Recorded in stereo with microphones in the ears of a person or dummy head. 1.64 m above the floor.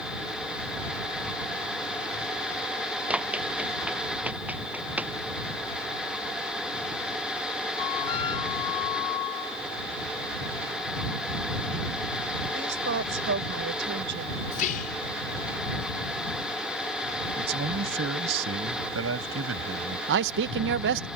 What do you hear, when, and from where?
3.1 s running footsteps: centre (ahead or behind)
7.8 s a flute: 35° left (ahead or behind)
12.5 s a woman speaking: 70° right (ahead or behind)
14.5 s whispering: 55° left (ahead or behind)
17.4 s a man speaking: 85° right
20.1 s a man speaking: 60° right (ahead or behind)